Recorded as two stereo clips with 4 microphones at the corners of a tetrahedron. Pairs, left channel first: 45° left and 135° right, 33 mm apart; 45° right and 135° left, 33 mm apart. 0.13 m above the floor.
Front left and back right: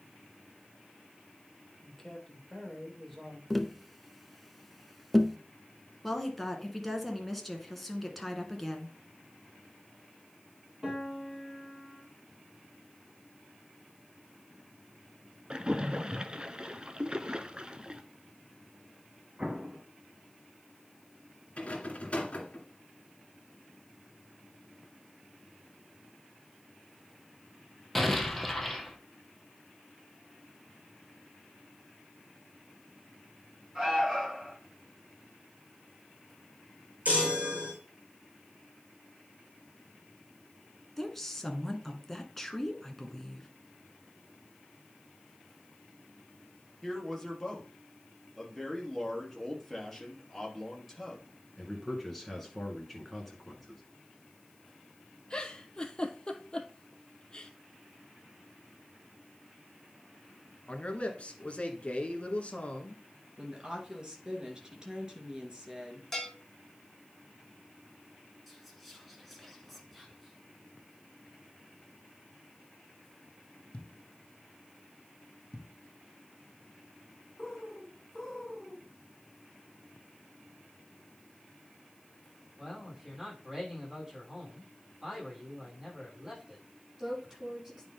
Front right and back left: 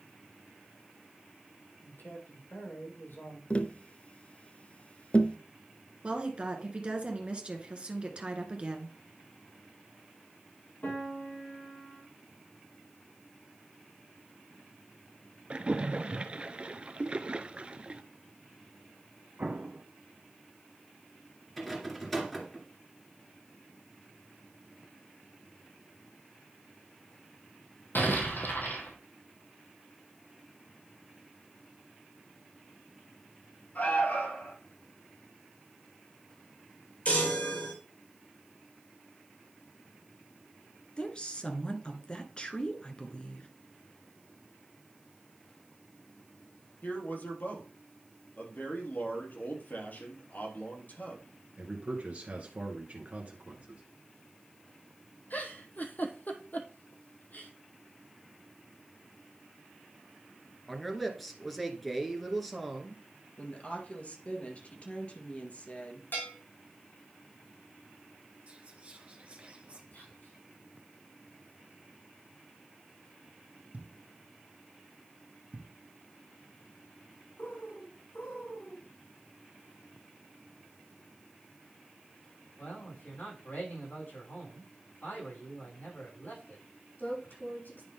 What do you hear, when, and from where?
1.8 s a man speaking: 40° right, 4 m
3.5 s tapping: 40° right, 0.5 m
6.0 s a woman speaking: 130° left, 1.5 m
10.8 s a piano: 65° right, 3 m
15.5 s a splash: 175° left, 0.7 m
19.4 s an explosion: 165° left, 0.8 m
21.6 s a rattle: 40° left, 2 m
27.9 s an explosion: 40° right, 1.8 m
33.8 s an alarm: 60° right, 3.5 m
37.0 s a chime: 90° right, 2.5 m
41.0 s a woman speaking: 25° right, 1.3 m
46.8 s a man speaking: 40° right, 3 m
51.6 s a man speaking: 135° left, 1.5 m
55.3 s a giggle: 15° right, 1.2 m
60.7 s a man speaking: 40° left, 1.6 m
63.4 s a woman speaking: 75° right, 2 m
66.1 s a bell: 35° right, 4.5 m
68.5 s whispering: 135° left, 2 m
69.9 s whispering: 50° right, 5.5 m
73.7 s a thud: 100° left, 1.4 m
77.4 s a bird: 35° right, 4 m
82.6 s a man speaking: 65° right, 6.5 m
87.0 s a woman speaking: 55° right, 6.5 m